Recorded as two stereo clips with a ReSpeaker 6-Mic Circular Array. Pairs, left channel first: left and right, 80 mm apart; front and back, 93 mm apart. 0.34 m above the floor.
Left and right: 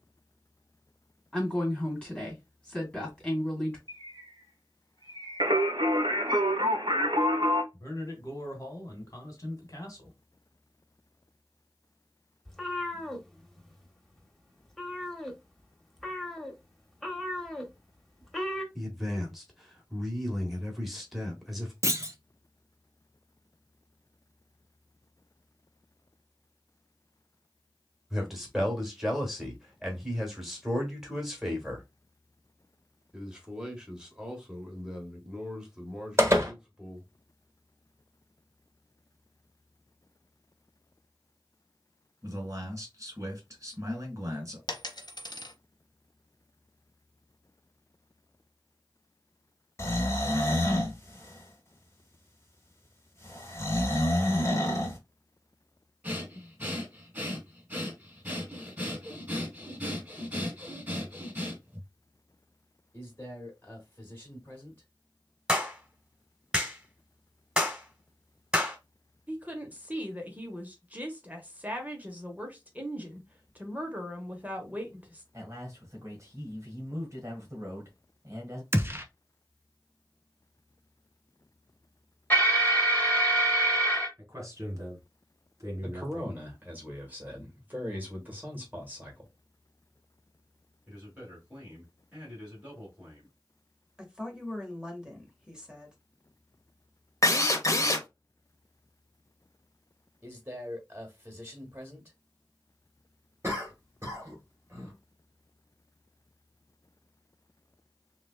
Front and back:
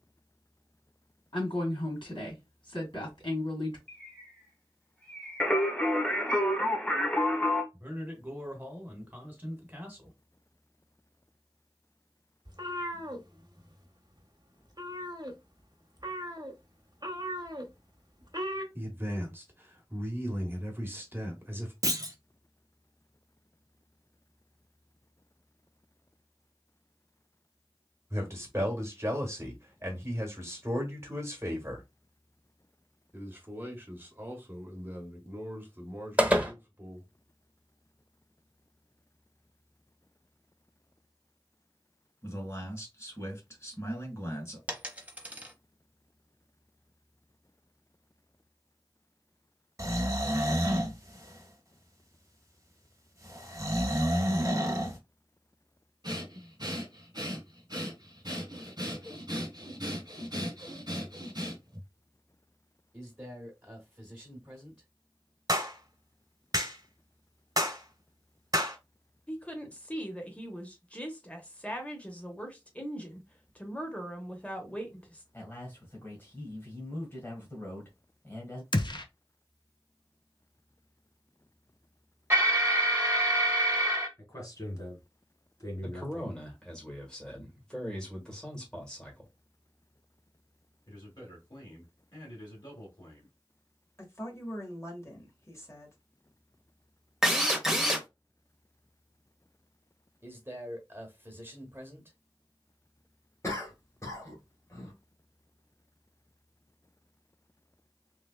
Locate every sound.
1.3 s a woman speaking: 10° left, 2 m
3.9 s a bird: 80° left, 1.2 m
5.4 s singing: 80° right, 0.7 m
7.7 s a man speaking: 115° left, 1.5 m
12.4 s a cat meowing: 175° left, 0.8 m
18.8 s a man speaking: 175° right, 1.1 m
21.8 s a clunk: 135° right, 0.6 m
28.1 s a man speaking: 170° right, 1.3 m
33.1 s a man speaking: 155° right, 1.0 m
36.2 s a door slam: 110° right, 0.9 m
42.2 s a man speaking: 50° right, 1.9 m
44.7 s a dropped coin: 105° left, 0.7 m
49.8 s snoring: 135° left, 0.9 m
56.0 s breathing: 155° right, 1.4 m
62.9 s a man speaking: 120° left, 1.4 m
65.5 s a clap: 165° right, 1.4 m
69.3 s a woman speaking: 55° right, 0.8 m
75.3 s a man speaking: 55° right, 1.4 m
78.7 s a gunshot: 30° right, 0.5 m
82.3 s an alarm: 140° left, 1.3 m
84.2 s a man speaking: 45° right, 2 m
85.8 s a man speaking: 65° right, 1.4 m
90.9 s a man speaking: 20° right, 1.9 m
94.0 s a woman speaking: 20° right, 1.3 m
97.2 s a drill: 95° left, 0.7 m
100.2 s a man speaking: 130° right, 1.0 m
103.4 s a cough: 45° right, 2.5 m